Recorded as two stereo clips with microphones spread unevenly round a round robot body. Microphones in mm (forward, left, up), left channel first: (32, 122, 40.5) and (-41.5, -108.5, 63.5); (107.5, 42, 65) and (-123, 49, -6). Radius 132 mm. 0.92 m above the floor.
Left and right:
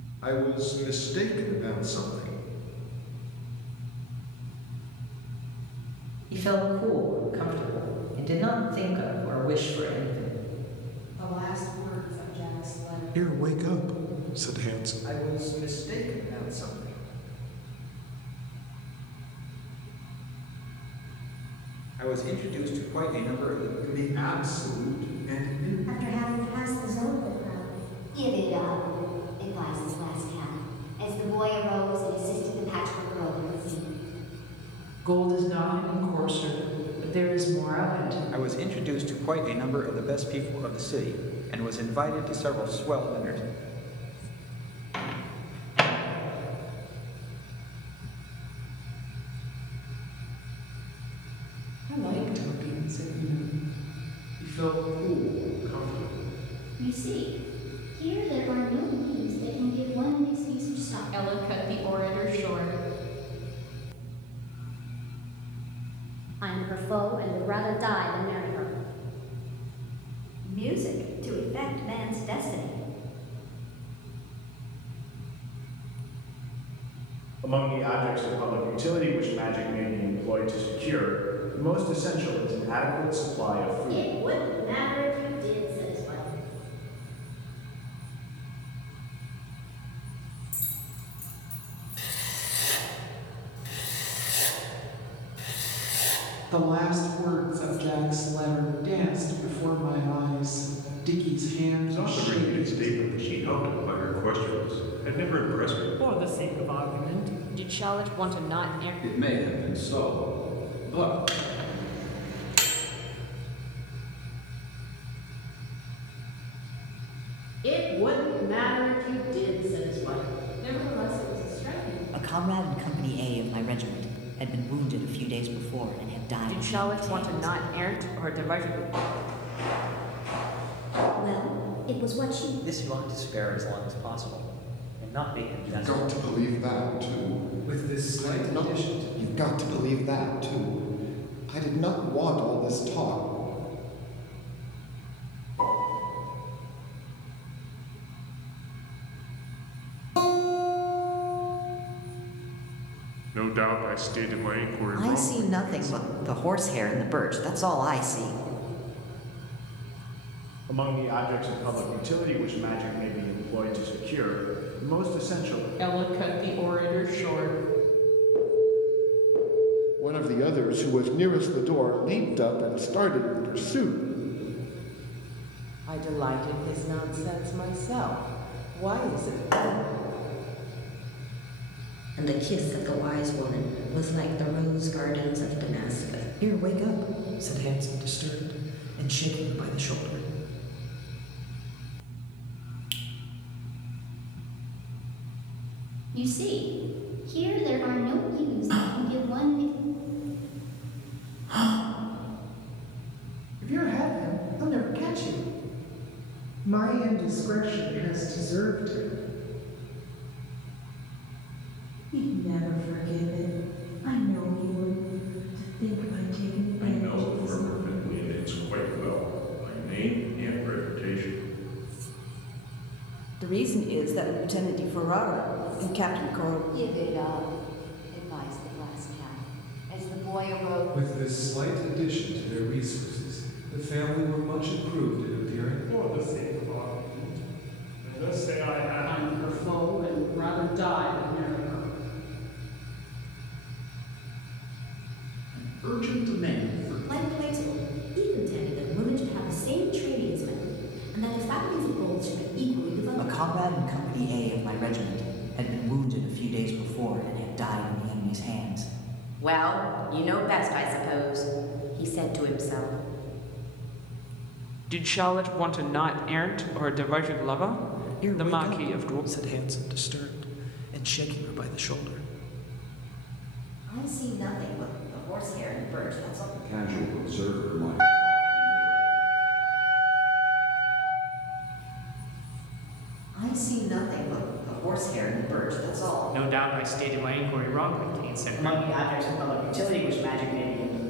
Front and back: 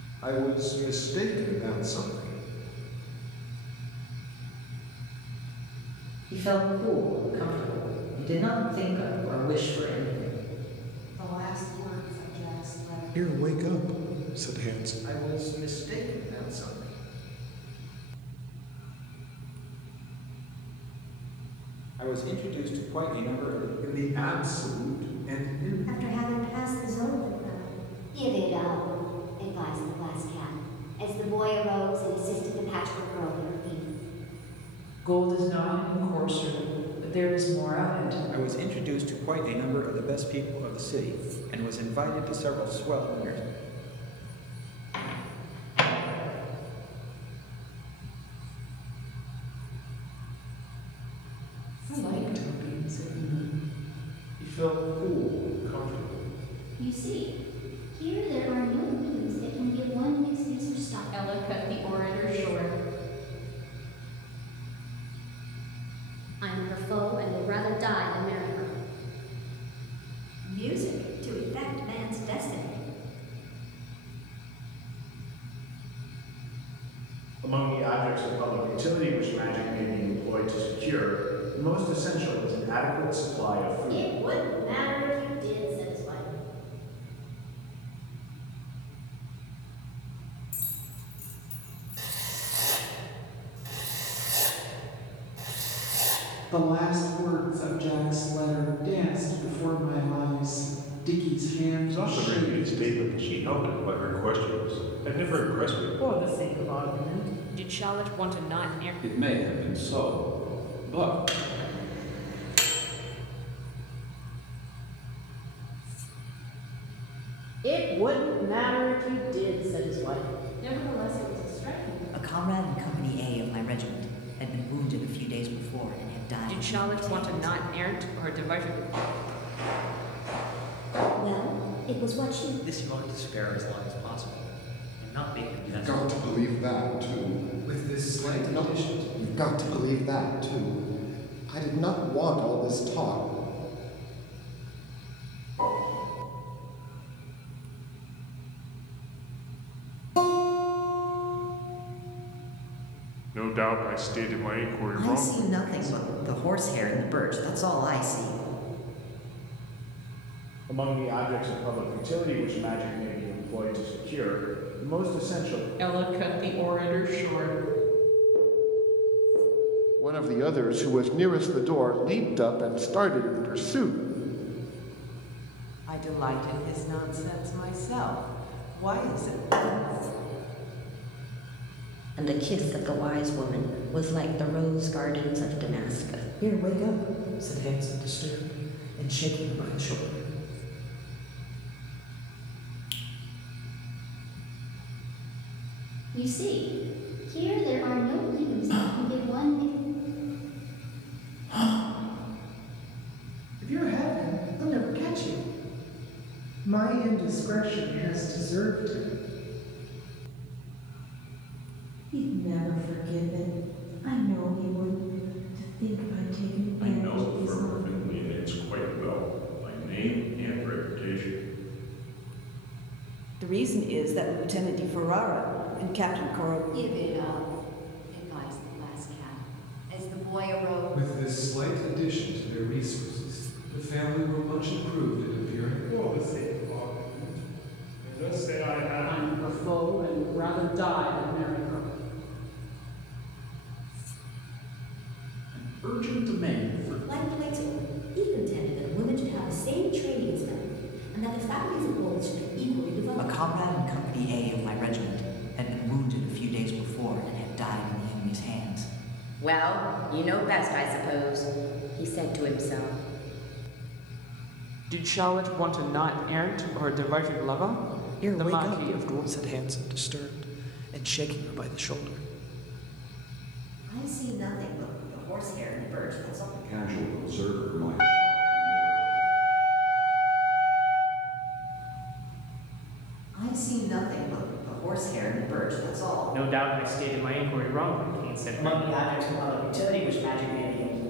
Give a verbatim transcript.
I was mistaken about something. He felt cool and comfortable and did not think of or wish for anything. The last words of Janet's letter. Here, wake up, said Hanson. I was mistaken about something. I was introduced to quite a number of them. The absolute and new. After having passed the zone of the crowd. Give it up, advised this last cat, as the boy arose and assisted the patchwork girl to her feet. Gold is not any coarser, but there is more of it. I was introduced to quite a number of the best people of the city, and was invited to several swell dinners. I liked talking to him. He felt cool, comfortable. You see, here there are no news that can give one an excuse for stop. Ellen cut the orator short. I am her foe and would rather die than marry her. Music to effect man's destiny. Among the objects of public utility which magic may be employed to secure, the most essential is an adequate supply of food. It wouldn't matter if you did satisfy me. The last words of Jack's letter danced before my eyes. Dickie's hands were shaking. It's also repeated statement that she helped him by her questions had never impressed me. For the sake of argument. Did Charlotte want a nightmare? It may have been so, but... It wouldn't matter if you did, said his wife. Nevertheless, it was a striking. A comrade in Company A of my regiment had been wounded a few days before and had died. Did Charlotte want a knight-errant or a diversion? Well, it was what she... This you ought to spare as long as possible, and not being You've got to believe that, too. With this slight addition. You've got to believe that, too. I did not want all this talk. No doubt I stated my inquiry wrong. I see nothing but the horsehair and the birch. That's all I see. Among the objects of public utility which magic may be employed to secure, the most essential... Ella cut the orator short. One of the others, who was nearest the door, leaped up and started in pursuit. I delight in his nonsense myself. Why is it? And the kiss of the wise woman was like the rose gardens of Damascus. Here, wake up, said Hanson, disturbed, and shaking her by the shoulder. You see, here there are no clues that can give one... If you're ahead of him, they'll never catch you. My indiscretion has deserved it. He'd never forgive it. I know he would. To think of my taking advantage. I know the firm perfectly and it's quite well. By name and reputation. The reason is that Lieutenant Di Ferrara and Captain Coral... Give it up, advised the last cat, as the boy arose. With this slight addition to their resources, the family were much improved in appearing. For the sake of argument, I just say I have... I'm her foe and rather die than marry her. Urgent demand for... Like principle, he contended that women should have the same training as men, and that his families and goals should be equally developed. A comrade in Company A of my regiment had been wounded a few days before and had died in the enemy's hands. Well, you know best, I suppose, he said to himself. Did Charlotte want a knight-errant or a devoted lover? Here, the Marquis of Gould, said Hanson, disturbed, and shaking her by the shoulder. I see nothing but the horsehair and the birch, that's all. A casual observer might... I see nothing but the horsehair and the birch, that's all. No doubt I stated my inquiry wrongly, and said among the objects of public utility which magic may be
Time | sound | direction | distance
0.2 | a man speaking | 85° left | 1.0 m
6.3 | a man speaking | 115° right | 1.0 m
11.2 | a woman speaking | 10° left | 1.6 m
13.2 | a man speaking | 140° right | 0.5 m
15.0 | a man speaking | 150° left | 1.4 m
22.0 | a man speaking | 80° left | 1.0 m
23.8 | a man speaking | 105° left | 2.0 m
25.9 | a woman speaking | 25° right | 1.9 m
28.1 | a woman speaking | 70° left | 2 m
35.0 | a woman speaking | 60° right | 1.4 m
38.3 | a man speaking | 160° left | 0.7 m
44.9 | a microwave | 15° right | 0.8 m
51.9 | a woman speaking | 50° right | 1.2 m
54.4 | a man speaking | 65° left | 2.5 m
56.8 | a woman speaking | 150° right | 1.3 m
61.1 | a woman speaking | 100° right | 0.9 m
66.4 | a woman speaking | 170° left | 0.8 m
70.4 | a woman speaking | 155° left | 1.6 m
77.4 | a man speaking | 160° left | 1.3 m
83.9 | a woman speaking | 165° right | 2 m
90.5 | keys jangling | 20° left | 1.7 m
92.0 | writing | 110° left | 0.7 m
96.5 | a woman speaking | 70° right | 1.1 m
101.9 | a man speaking | 115° left | 1.5 m
106.0 | a woman speaking | 90° right | 0.6 m
107.6 | a woman speaking | straight behind | 0.5 m
109.0 | a man speaking | 120° left | 1.5 m
111.3 | a microwave | 135° right | 0.8 m
117.6 | a woman speaking | 110° left | 0.8 m
120.6 | a woman speaking | 50° left | 2.5 m
122.1 | a man speaking | 60° right | 0.6 m
126.5 | a woman speaking | 170° left | 0.7 m
128.9 | footsteps | 165° left | 1.9 m
131.2 | a woman speaking | 75° left | 0.6 m
132.6 | a man speaking | 30° right | 0.8 m
135.6 | a man speaking | 50° left | 1.4 m
137.7 | a man speaking | 170° right | 2 m
139.2 | a man speaking | 85° left | 0.9 m
145.6 | a piano | 30° left | 1.9 m
150.2 | a guitar | 60° left | 1.4 m
153.3 | a man speaking | 110° right | 0.6 m
154.9 | a man speaking | 10° right | 0.6 m
160.7 | a man speaking | 120° right | 0.5 m
165.8 | a woman speaking | 145° left | 1.3 m
167.7 | an alarm | 75° right | 1.1 m
170.0 | a man speaking | 110° left | 0.6 m
175.9 | a woman speaking | 35° right | 0.7 m
179.5 | a thud | 100° left | 1.4 m
182.2 | a woman speaking | 105° left | 1.1 m
186.4 | a man speaking | 85° right | 0.7 m
192.9 | a finger snap | 50° right | 0.6 m
196.1 | a woman speaking | 90° right | 1.2 m
198.7 | a gasp | 75° right | 0.7 m
203.6 | a man speaking | 170° right | 1.7 m
206.7 | a woman speaking | 50° left | 1.0 m
212.1 | a woman speaking | 130° left | 1.9 m
216.8 | a man speaking | 25° left | 1.6 m
223.4 | a woman speaking | 135° left | 0.8 m
226.7 | a woman speaking | 150° left | 1.2 m
230.9 | a man speaking | 35° right | 1.0 m
235.9 | a woman speaking | 50° left | 1.8 m
239.1 | a woman speaking | 90° left | 1.2 m
245.5 | a man speaking | 105° left | 2.5 m
247.1 | a woman speaking | 135° right | 1.5 m
253.2 | a man speaking | 30° right | 0.8 m
259.4 | a woman speaking | 55° left | 0.9 m
264.9 | a woman speaking | 150° left | 0.5 m
268.2 | a man speaking | 95° left | 0.5 m
273.9 | a man speaking | 140° left | 2 m
276.5 | a man speaking | 175° right | 0.7 m
278.0 | a trumpet | 30° right | 0.8 m
283.3 | a man speaking | 30° left | 2.5 m
286.3 | a man speaking | 105° right | 0.8 m
288.6 | a man speaking | 20° right | 1.7 m